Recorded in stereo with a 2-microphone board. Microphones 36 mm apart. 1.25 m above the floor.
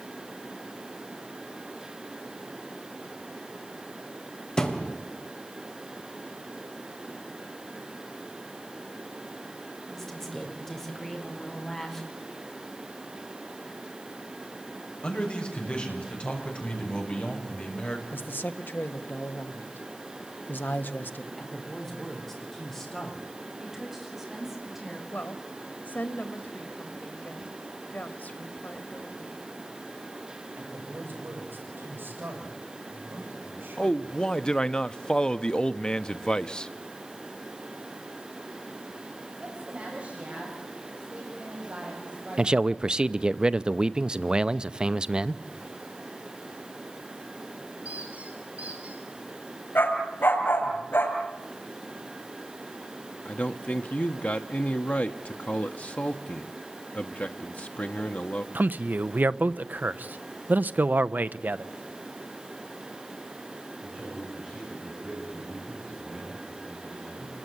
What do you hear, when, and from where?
4.6 s a thud: 20° left (ahead or behind), 3.5 m
9.9 s a woman speaking: 10° left (ahead or behind), 5.5 m
15.0 s a man speaking: 30° left (ahead or behind), 6 m
18.1 s a man speaking: 65° left (ahead or behind), 1.5 m
21.4 s a man speaking: 10° left (ahead or behind), 3.5 m
23.6 s a woman speaking: 10° right (ahead or behind), 8.5 m
25.1 s a woman speaking: 65° left (ahead or behind), 2 m
30.6 s a man speaking: 80° right, 7.5 m
33.8 s a man speaking: 25° left (ahead or behind), 0.8 m
39.4 s a woman speaking: 40° right (ahead or behind), 8 m
42.4 s a man speaking: 20° right (ahead or behind), 0.6 m
47.9 s a squeak: 45° right (ahead or behind), 5.5 m
49.8 s a dog barking: 80° left, 6 m
53.2 s a man speaking: 50° left (ahead or behind), 1.0 m
58.5 s a man speaking: 60° right (ahead or behind), 0.8 m
63.8 s a man speaking: 10° right (ahead or behind), 7.5 m